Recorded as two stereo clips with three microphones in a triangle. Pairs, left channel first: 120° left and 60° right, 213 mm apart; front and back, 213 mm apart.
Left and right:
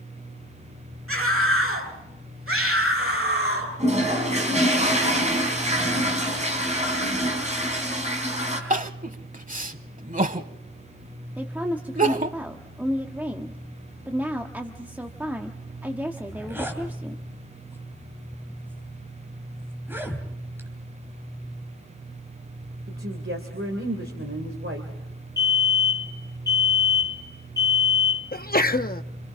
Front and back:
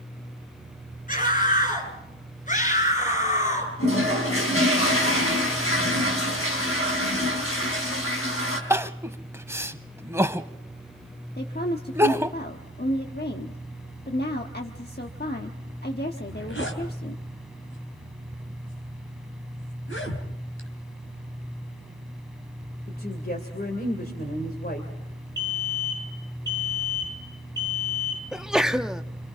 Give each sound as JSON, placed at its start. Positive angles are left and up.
{"t": 1.1, "sound": "a scream", "azimuth_deg": -50, "distance_m": 8.5}
{"t": 3.8, "sound": "a toilet flushing", "azimuth_deg": 0, "distance_m": 4.5}
{"t": 8.7, "sound": "crying", "azimuth_deg": -105, "distance_m": 0.8}
{"t": 11.4, "sound": "a woman speaking", "azimuth_deg": 20, "distance_m": 1.3}
{"t": 16.2, "sound": "a zipper", "azimuth_deg": 20, "distance_m": 3.5}
{"t": 22.9, "sound": "a woman speaking", "azimuth_deg": -45, "distance_m": 2.5}
{"t": 25.4, "sound": "a fire alarm", "azimuth_deg": -170, "distance_m": 2.5}
{"t": 28.3, "sound": "a sneeze", "azimuth_deg": 95, "distance_m": 0.7}